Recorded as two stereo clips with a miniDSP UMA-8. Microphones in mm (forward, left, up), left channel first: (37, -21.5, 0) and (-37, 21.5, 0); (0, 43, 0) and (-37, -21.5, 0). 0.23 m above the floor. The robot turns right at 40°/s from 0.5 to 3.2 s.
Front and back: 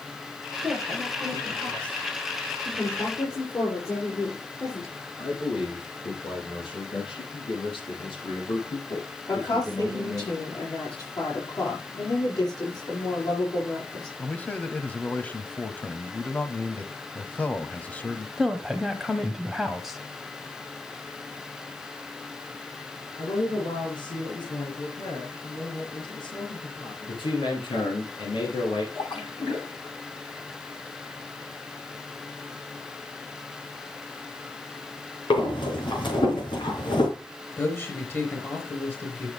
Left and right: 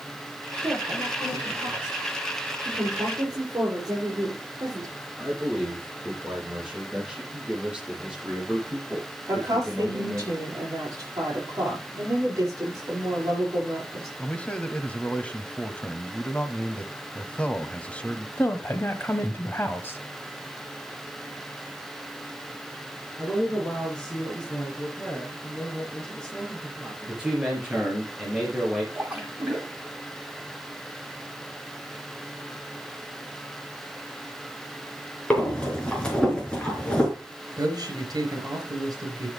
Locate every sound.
0.6 s a woman speaking: 155° right, 6.5 m; by 2.0 s 100° right, 6.5 m
2.6 s a woman speaking: 100° right, 6 m; by 4.9 s 80° right, 6 m
5.2 s a man speaking: 45° right, 8 m
9.3 s a woman speaking: 75° right, 7.5 m
14.2 s a man speaking: 15° left, 1.1 m
18.4 s a woman speaking: 65° left, 1.0 m
23.2 s a woman speaking: 20° right, 4 m
27.1 s a man speaking: 40° right, 4.5 m
28.9 s a splash: 45° right, 9.5 m
35.3 s breathing: 15° right, 4 m
37.6 s a man speaking: 90° right, 5 m